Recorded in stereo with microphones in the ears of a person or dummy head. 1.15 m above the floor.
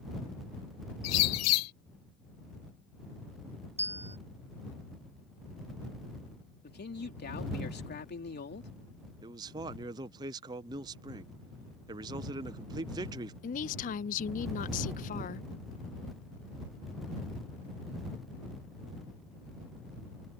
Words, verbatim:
Can you doubt we are scrapping the old? It was fought near a little place called Mill Spring. It resulted in a complete victory. In these times, you need not seek far.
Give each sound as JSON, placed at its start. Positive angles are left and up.
{"t": 1.0, "sound": "a bird", "side_deg": 80}
{"t": 3.8, "sound": "a bell", "side_deg": -35}
{"t": 6.6, "sound": "a man speaking", "side_deg": 45}
{"t": 9.2, "sound": "a man speaking", "side_deg": -20}
{"t": 13.4, "sound": "a woman speaking", "side_deg": 40}